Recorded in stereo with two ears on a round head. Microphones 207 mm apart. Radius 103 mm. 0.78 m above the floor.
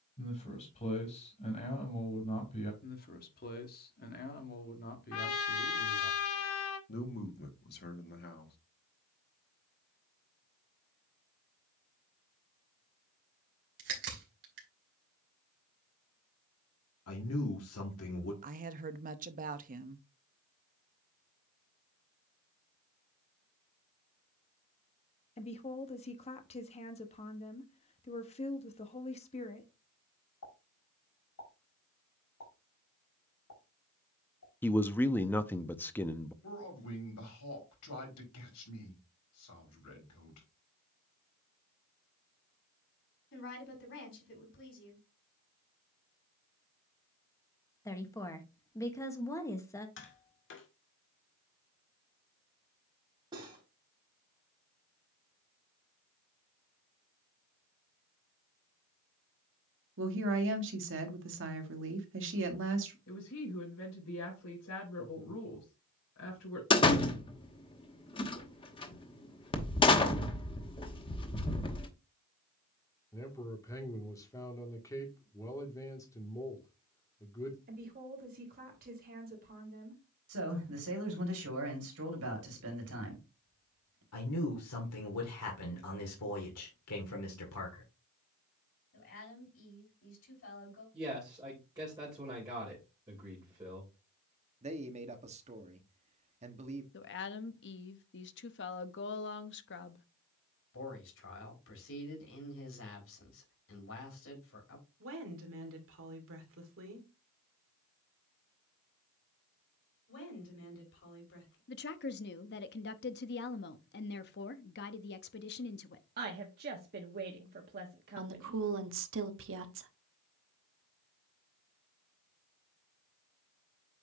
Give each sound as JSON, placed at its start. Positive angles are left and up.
{"t": 0.2, "sound": "a man speaking", "side_deg": 30, "distance_m": 3.0}
{"t": 2.8, "sound": "a man speaking", "side_deg": 40, "distance_m": 1.5}
{"t": 5.1, "sound": "a trumpet", "side_deg": 65, "distance_m": 1.3}
{"t": 6.9, "sound": "a man speaking", "side_deg": 45, "distance_m": 1.6}
{"t": 13.8, "sound": "a crack", "side_deg": -55, "distance_m": 2.5}
{"t": 17.1, "sound": "a man speaking", "side_deg": 70, "distance_m": 1.7}
{"t": 18.4, "sound": "a woman speaking", "side_deg": -35, "distance_m": 0.7}
{"t": 25.4, "sound": "a woman speaking", "side_deg": 30, "distance_m": 1.1}
{"t": 30.4, "sound": "a pop", "side_deg": 80, "distance_m": 5.0}
{"t": 34.6, "sound": "a man speaking", "side_deg": 10, "distance_m": 0.6}
{"t": 36.4, "sound": "a man speaking", "side_deg": 80, "distance_m": 4.5}
{"t": 43.3, "sound": "a woman speaking", "side_deg": 55, "distance_m": 4.5}
{"t": 47.9, "sound": "a woman speaking", "side_deg": 15, "distance_m": 1.1}
{"t": 50.0, "sound": "tapping", "side_deg": 55, "distance_m": 2.0}
{"t": 53.3, "sound": "cutlery clinking", "side_deg": -20, "distance_m": 3.5}
{"t": 60.0, "sound": "a woman speaking", "side_deg": -55, "distance_m": 1.8}
{"t": 63.1, "sound": "a woman speaking", "side_deg": 80, "distance_m": 4.0}
{"t": 66.7, "sound": "a door slam", "side_deg": 20, "distance_m": 1.1}
{"t": 73.1, "sound": "a man speaking", "side_deg": 15, "distance_m": 2.0}
{"t": 77.7, "sound": "a woman speaking", "side_deg": -40, "distance_m": 3.5}
{"t": 80.3, "sound": "a man speaking", "side_deg": -65, "distance_m": 3.5}
{"t": 84.1, "sound": "a man speaking", "side_deg": 75, "distance_m": 2.0}
{"t": 88.9, "sound": "a woman speaking", "side_deg": 65, "distance_m": 4.5}
{"t": 90.9, "sound": "a man speaking", "side_deg": -20, "distance_m": 3.0}
{"t": 94.6, "sound": "a man speaking", "side_deg": -30, "distance_m": 1.2}
{"t": 96.9, "sound": "a woman speaking", "side_deg": 50, "distance_m": 0.8}
{"t": 100.7, "sound": "a man speaking", "side_deg": 60, "distance_m": 3.5}
{"t": 105.0, "sound": "a woman speaking", "side_deg": -60, "distance_m": 2.5}
{"t": 110.1, "sound": "a woman speaking", "side_deg": 60, "distance_m": 4.5}
{"t": 111.7, "sound": "a woman speaking", "side_deg": 45, "distance_m": 0.8}
{"t": 116.2, "sound": "a woman speaking", "side_deg": -45, "distance_m": 1.1}
{"t": 118.2, "sound": "a woman speaking", "side_deg": -60, "distance_m": 1.0}